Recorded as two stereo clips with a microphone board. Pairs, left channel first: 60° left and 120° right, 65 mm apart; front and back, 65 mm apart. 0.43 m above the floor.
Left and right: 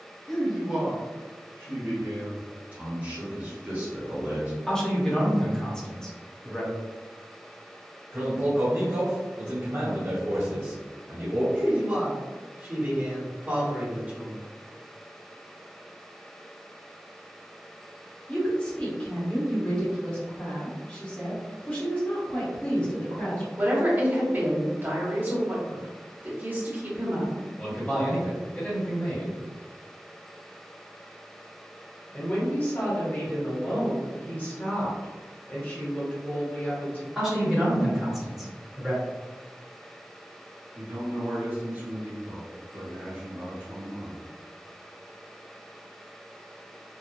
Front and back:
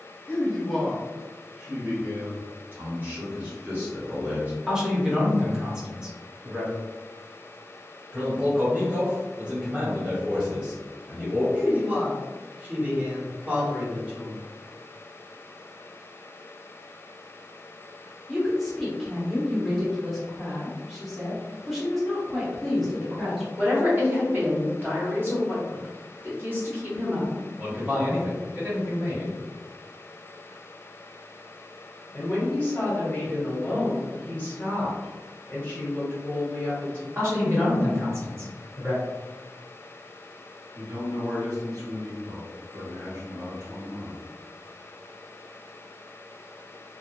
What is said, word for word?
Here you are, she began. Tom shook his fist at the lead. How shall you get on with them, Constance? He read. Colonel Polkovnikov is in command of their forces, and the or- Here you are, she began, faltering her tone. You can speak, can you, you ridiculous crab, she said, for she was not quite pleased at the crab's... Whatever it had been, diaries or what not, that used to keep him up. One can buy anything, get anything made. And when he saw the maiden alone, he stopped, and she looked boldly up into... How shall you get on with them, Constance? He read. You don't know our distance from the depot, but imagine about twenty miles.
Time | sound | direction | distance
0.3 | a man speaking | 5° right | 0.7 m
2.7 | a man speaking | 150° right | 1.1 m
4.7 | a man speaking | 120° left | 0.7 m
8.1 | a man speaking | 110° right | 1.6 m
11.5 | a man speaking | 140° right | 1.1 m
18.3 | a woman speaking | 90° left | 0.9 m
23.6 | a woman speaking | 150° right | 1.2 m
27.6 | a man speaking | 125° left | 1.9 m
32.1 | a woman speaking | 35° left | 1.1 m
37.1 | a man speaking | 165° left | 1.7 m
40.8 | a man speaking | 170° right | 2.0 m